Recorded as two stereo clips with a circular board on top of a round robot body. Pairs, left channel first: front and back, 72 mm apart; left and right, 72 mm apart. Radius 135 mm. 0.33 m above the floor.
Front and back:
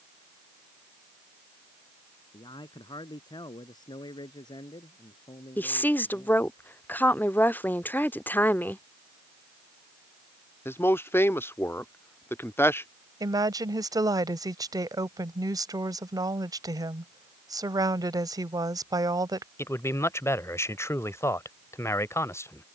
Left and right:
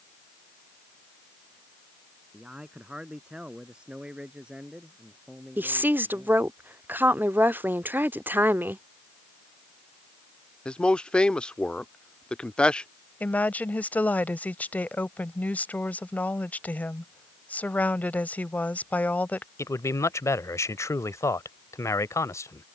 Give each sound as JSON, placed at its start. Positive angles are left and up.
{"t": 2.3, "sound": "a man speaking", "azimuth_deg": -10}
{"t": 5.6, "sound": "a woman speaking", "azimuth_deg": -45}
{"t": 10.7, "sound": "a man speaking", "azimuth_deg": 20}
{"t": 13.2, "sound": "a woman speaking", "azimuth_deg": 155}
{"t": 19.6, "sound": "a man speaking", "azimuth_deg": 45}